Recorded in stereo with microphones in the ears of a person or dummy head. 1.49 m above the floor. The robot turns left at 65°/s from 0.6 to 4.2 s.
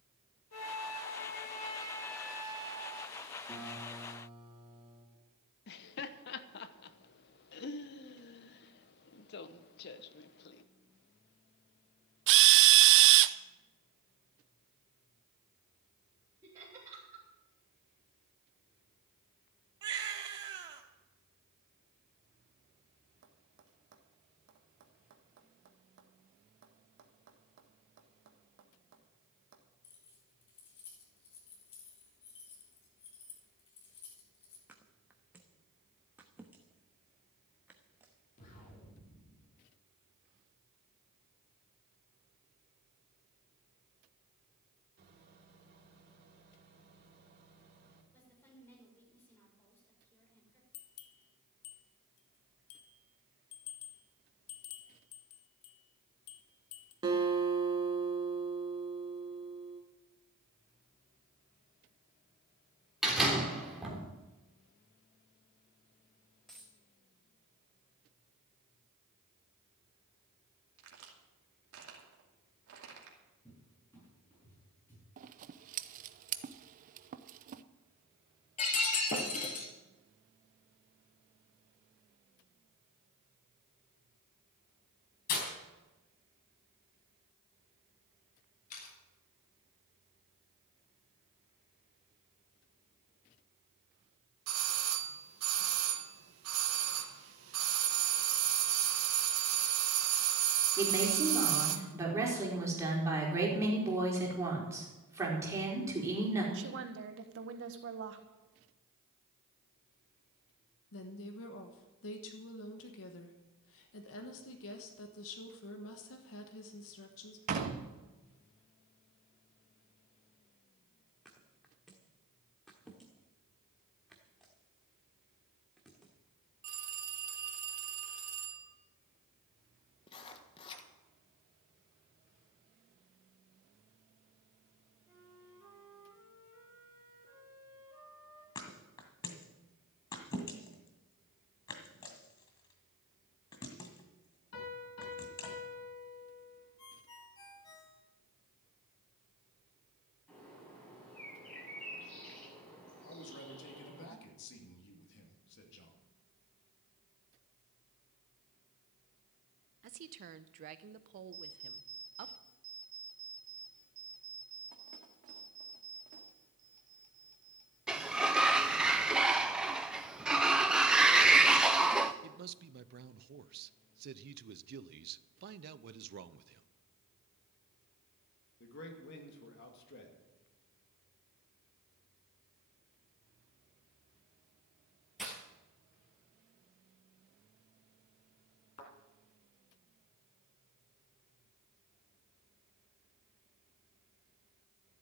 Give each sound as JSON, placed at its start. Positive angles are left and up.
{"t": 0.5, "sound": "a flute", "azimuth_deg": 100, "distance_m": 1.4}
{"t": 3.5, "sound": "a guitar", "azimuth_deg": 15, "distance_m": 3.5}
{"t": 5.7, "sound": "laughter", "side_deg": 55, "distance_m": 0.9}
{"t": 12.3, "sound": "a drill", "side_deg": -65, "distance_m": 0.7}
{"t": 16.4, "sound": "laughter", "side_deg": -20, "distance_m": 3.5}
{"t": 19.8, "sound": "a baby crying", "side_deg": -20, "distance_m": 1.1}
{"t": 23.2, "sound": "tapping", "side_deg": -60, "distance_m": 1.6}
{"t": 29.8, "sound": "keys jangling", "side_deg": 25, "distance_m": 1.7}
{"t": 34.7, "sound": "a thud", "side_deg": -10, "distance_m": 1.1}
{"t": 38.4, "sound": "an explosion", "side_deg": 45, "distance_m": 4.5}
{"t": 45.0, "sound": "a microwave", "side_deg": -55, "distance_m": 3.5}
{"t": 48.1, "sound": "a woman speaking", "side_deg": 10, "distance_m": 5.5}
{"t": 50.7, "sound": "a bell", "side_deg": 80, "distance_m": 1.3}
{"t": 57.0, "sound": "a guitar", "side_deg": -25, "distance_m": 3.0}
{"t": 63.0, "sound": "a door slam", "side_deg": -5, "distance_m": 3.5}
{"t": 66.5, "sound": "a dropped coin", "side_deg": 0, "distance_m": 0.9}
{"t": 70.8, "sound": "a crack", "side_deg": -80, "distance_m": 2.5}
{"t": 73.5, "sound": "a cupboard door", "side_deg": 15, "distance_m": 6.5}
{"t": 75.2, "sound": "scissors", "side_deg": -45, "distance_m": 0.7}
{"t": 78.6, "sound": "breaking glass", "side_deg": 35, "distance_m": 2.5}
{"t": 85.3, "sound": "breaking glass", "side_deg": 50, "distance_m": 4.5}
{"t": 88.7, "sound": "a camera shutter", "side_deg": 45, "distance_m": 4.0}
{"t": 94.5, "sound": "a doorbell", "side_deg": -80, "distance_m": 1.8}
{"t": 100.8, "sound": "a woman speaking", "side_deg": -15, "distance_m": 5.0}
{"t": 106.5, "sound": "a woman speaking", "side_deg": -65, "distance_m": 1.5}
{"t": 110.9, "sound": "a woman speaking", "side_deg": 75, "distance_m": 1.3}
{"t": 117.5, "sound": "a door slam", "side_deg": -40, "distance_m": 1.3}
{"t": 121.2, "sound": "a thud", "side_deg": 0, "distance_m": 1.3}
{"t": 126.6, "sound": "a phone ringing", "side_deg": -55, "distance_m": 3.5}
{"t": 130.1, "sound": "writing", "side_deg": 30, "distance_m": 1.4}
{"t": 135.1, "sound": "a flute", "side_deg": -10, "distance_m": 5.5}
{"t": 138.6, "sound": "a thud", "side_deg": 25, "distance_m": 1.8}
{"t": 144.5, "sound": "a piano", "side_deg": 70, "distance_m": 3.5}
{"t": 146.8, "sound": "a ringtone", "side_deg": 25, "distance_m": 4.5}
{"t": 150.3, "sound": "a bird", "side_deg": 5, "distance_m": 10.0}
{"t": 153.1, "sound": "a man speaking", "side_deg": 65, "distance_m": 2.5}
{"t": 159.8, "sound": "a woman speaking", "side_deg": -45, "distance_m": 0.6}
{"t": 161.3, "sound": "an alarm clock", "side_deg": -45, "distance_m": 1.5}
{"t": 167.9, "sound": "a sliding door", "side_deg": -5, "distance_m": 0.6}
{"t": 172.2, "sound": "a man speaking", "side_deg": -50, "distance_m": 0.7}
{"t": 178.6, "sound": "a man speaking", "side_deg": 60, "distance_m": 2.5}
{"t": 185.2, "sound": "breaking glass", "side_deg": 0, "distance_m": 1.9}
{"t": 188.8, "sound": "a thud", "side_deg": 35, "distance_m": 2.5}